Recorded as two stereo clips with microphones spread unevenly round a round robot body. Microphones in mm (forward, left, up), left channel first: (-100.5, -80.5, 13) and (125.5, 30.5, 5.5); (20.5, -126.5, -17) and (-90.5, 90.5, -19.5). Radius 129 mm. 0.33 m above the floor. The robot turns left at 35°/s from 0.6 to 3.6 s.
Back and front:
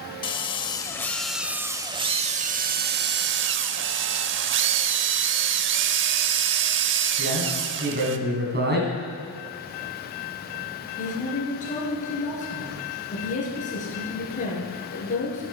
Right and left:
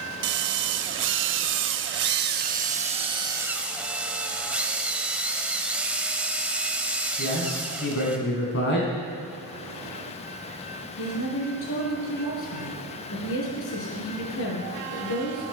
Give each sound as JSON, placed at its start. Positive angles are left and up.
{"t": 0.2, "sound": "a drill", "azimuth_deg": 140, "distance_m": 0.5}
{"t": 7.2, "sound": "a man speaking", "azimuth_deg": -20, "distance_m": 3.0}
{"t": 11.0, "sound": "a woman speaking", "azimuth_deg": -95, "distance_m": 4.5}